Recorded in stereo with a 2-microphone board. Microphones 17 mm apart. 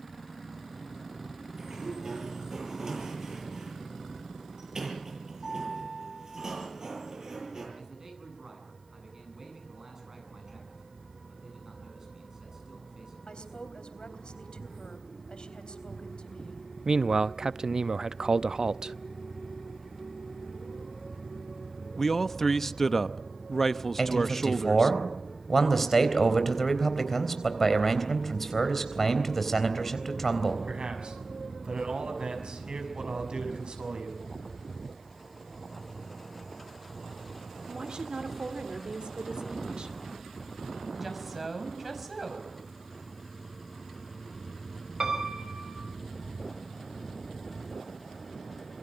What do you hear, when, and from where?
1.6 s a sliding door: 35° right (ahead or behind), 9 m
7.8 s a man speaking: 30° right (ahead or behind), 8.5 m
13.3 s a woman speaking: 70° left (ahead or behind), 3.5 m
16.9 s a man speaking: 40° right (ahead or behind), 0.6 m
22.0 s a man speaking: 20° left (ahead or behind), 0.8 m
24.0 s a man speaking: 15° left (ahead or behind), 3.5 m
30.7 s a man speaking: 80° right, 6.5 m
37.6 s a woman speaking: 65° right (ahead or behind), 2.5 m
41.0 s a woman speaking: 10° right (ahead or behind), 5 m
45.0 s a piano: 40° right (ahead or behind), 5 m